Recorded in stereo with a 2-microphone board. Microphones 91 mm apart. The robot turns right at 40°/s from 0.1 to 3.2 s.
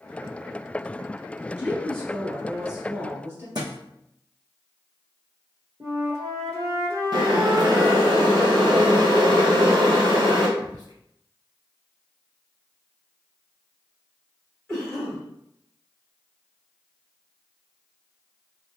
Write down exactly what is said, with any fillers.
Jim's world was small, was different.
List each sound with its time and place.
1.6 s a woman speaking: 150° left, 1.9 m; by 3.5 s 145° right, 1.9 m
3.5 s a thud: 50° right (ahead or behind), 0.9 m
5.8 s a flute: 35° right (ahead or behind), 1.2 m
7.1 s boiling: 55° right (ahead or behind), 1.2 m
10.6 s whispering: 35° right (ahead or behind), 1.5 m
14.7 s a cough: centre (ahead or behind), 2.0 m